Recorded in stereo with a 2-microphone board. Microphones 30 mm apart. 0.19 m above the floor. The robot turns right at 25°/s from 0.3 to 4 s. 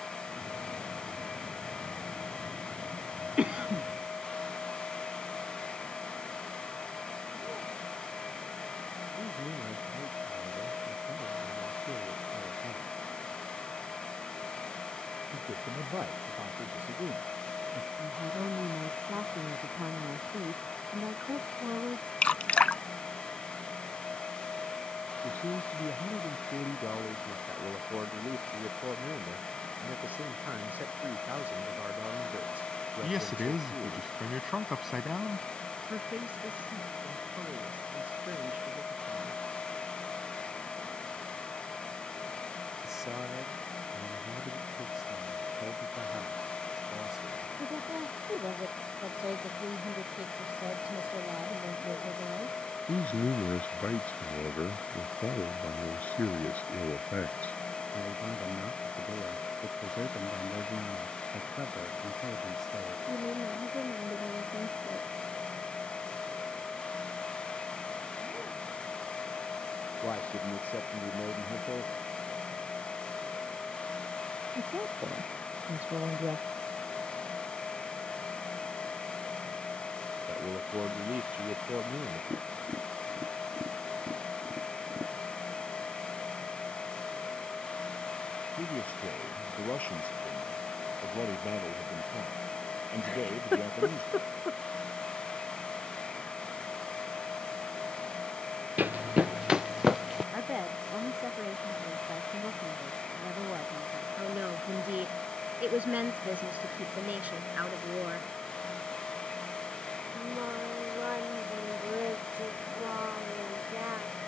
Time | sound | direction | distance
3.4 | a cough | 45° right (ahead or behind) | ?
9.2 | a man speaking | 20° left (ahead or behind) | ?
15.3 | a man speaking | 75° right (ahead or behind) | ?
18.0 | a woman speaking | 80° right | ?
22.2 | dripping | 45° left (ahead or behind) | ?
25.2 | a man speaking | 80° left | ?
27.5 | a man speaking | 65° right (ahead or behind) | ?
33.0 | a man speaking | 10° right (ahead or behind) | ?
35.9 | a woman speaking | 55° right (ahead or behind) | ?
42.8 | a man speaking | 15° right (ahead or behind) | ?
47.6 | a woman speaking | 40° right (ahead or behind) | ?
52.9 | a man speaking | 60° left (ahead or behind) | ?
57.9 | a man speaking | 15° left (ahead or behind) | ?
63.1 | a woman speaking | centre (ahead or behind) | ?
70.0 | a man speaking | 70° left (ahead or behind) | ?
74.5 | a woman speaking | 60° right (ahead or behind) | ?
80.3 | a man speaking | 75° right (ahead or behind) | ?
82.3 | tapping | 50° right (ahead or behind) | ?
88.6 | a man speaking | 60° left (ahead or behind) | ?
93.0 | a giggle | 20° left (ahead or behind) | ?
98.8 | running footsteps | 75° right (ahead or behind) | ?
100.3 | a woman speaking | 25° right (ahead or behind) | ?
104.2 | a woman speaking | 60° right (ahead or behind) | ?
110.2 | singing | 90° right | ?